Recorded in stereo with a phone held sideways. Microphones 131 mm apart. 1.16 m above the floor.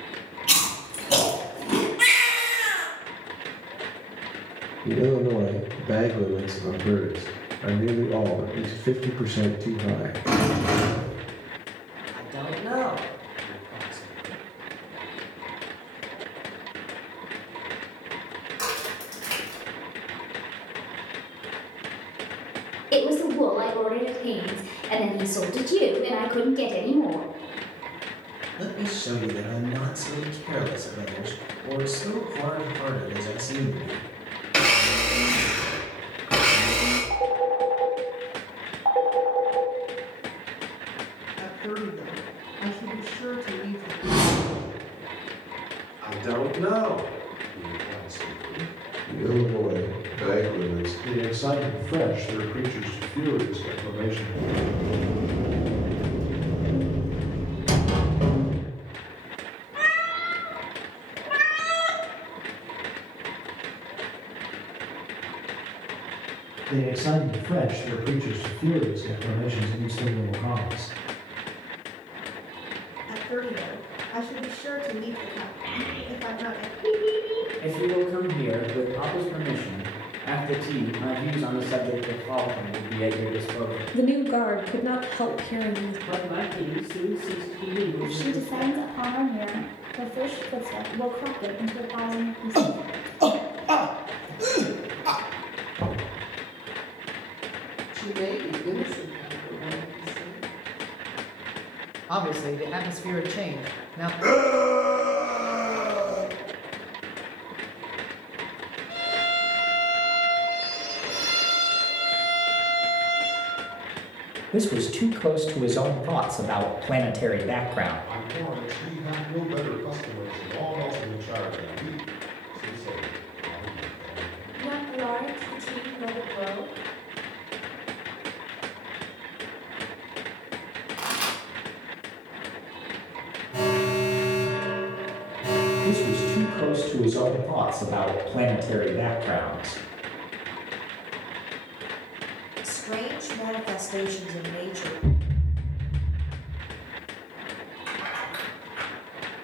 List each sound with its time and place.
0.5 s chewing: 50° left (ahead or behind), 1.2 m
2.0 s a baby crying: centre (ahead or behind), 1.2 m
4.8 s a man speaking: 25° right (ahead or behind), 0.5 m
10.2 s a rattle: 15° right (ahead or behind), 1.2 m
12.1 s a man speaking: 40° right (ahead or behind), 0.9 m
18.6 s a crack: 30° right (ahead or behind), 1.7 m
22.9 s a woman speaking: 70° left (ahead or behind), 0.7 m
28.6 s a man speaking: 45° right (ahead or behind), 1.3 m
34.5 s a blender: 10° left (ahead or behind), 0.8 m
37.1 s a phone ringing: 40° right (ahead or behind), 0.9 m
41.4 s a woman speaking: 55° left (ahead or behind), 1.1 m
44.0 s a whoosh: 35° right (ahead or behind), 1.7 m
46.0 s a man speaking: 5° right (ahead or behind), 2 m
49.1 s a man speaking: 10° left (ahead or behind), 2 m
51.0 s a man speaking: centre (ahead or behind), 2 m
54.4 s a sliding door: 70° right (ahead or behind), 0.9 m
59.8 s a cat meowing: centre (ahead or behind), 0.9 m
66.7 s a man speaking: 40° right (ahead or behind), 1.5 m
73.1 s a woman speaking: 40° left (ahead or behind), 1.5 m
75.6 s a child speaking: 10° left (ahead or behind), 2 m
77.6 s a man speaking: 5° left (ahead or behind), 1.4 m
83.9 s a woman speaking: 75° left (ahead or behind), 0.6 m
86.1 s a man speaking: 35° right (ahead or behind), 0.9 m
88.0 s a woman speaking: 50° right (ahead or behind), 0.8 m
92.5 s a shout: 55° right (ahead or behind), 0.6 m
95.8 s knocking: 50° right (ahead or behind), 0.7 m
97.9 s a woman speaking: 20° left (ahead or behind), 1.9 m
102.1 s a man speaking: 10° right (ahead or behind), 0.5 m
104.2 s a shout: 5° left (ahead or behind), 1.7 m
108.9 s a violin: 10° right (ahead or behind), 1.4 m
114.5 s a man speaking: 5° right (ahead or behind), 0.7 m
118.1 s a man speaking: 55° right (ahead or behind), 0.9 m
124.5 s a woman speaking: 25° left (ahead or behind), 1.8 m
131.0 s a pop: 10° right (ahead or behind), 0.9 m
133.5 s an alarm: 10° right (ahead or behind), 1.9 m
135.8 s a man speaking: 50° right (ahead or behind), 1.3 m
142.6 s a woman speaking: 65° left (ahead or behind), 0.9 m
145.0 s a thud: 15° left (ahead or behind), 1.8 m
147.9 s keys jangling: 15° left (ahead or behind), 1.3 m